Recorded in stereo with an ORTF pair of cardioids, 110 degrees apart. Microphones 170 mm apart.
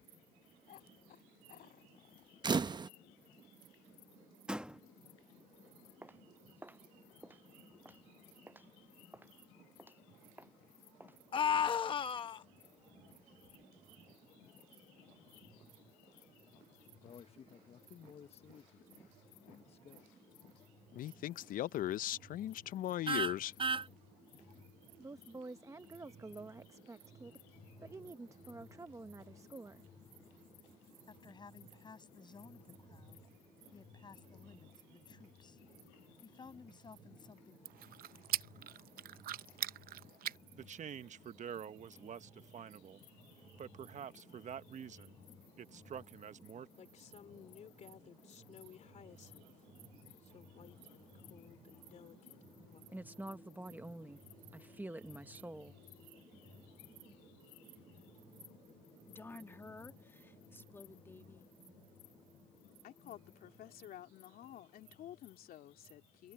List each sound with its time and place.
0.7 s a cat meowing: 65° left
2.4 s a camera shutter: 25° right
4.5 s a door slam: 5° right
6.0 s footsteps: 10° right
11.3 s a scream: 30° left
17.0 s a man speaking: 40° left
20.9 s a man speaking: 55° left
23.1 s a car horn: 30° right
25.0 s a woman speaking: 20° right
31.1 s a woman speaking: 25° left
37.6 s chewing: 60° right
40.5 s a man speaking: 50° right
46.8 s a woman speaking: 45° left
52.9 s a woman speaking: 10° right
59.1 s a woman speaking: 15° left
62.8 s a woman speaking: 60° left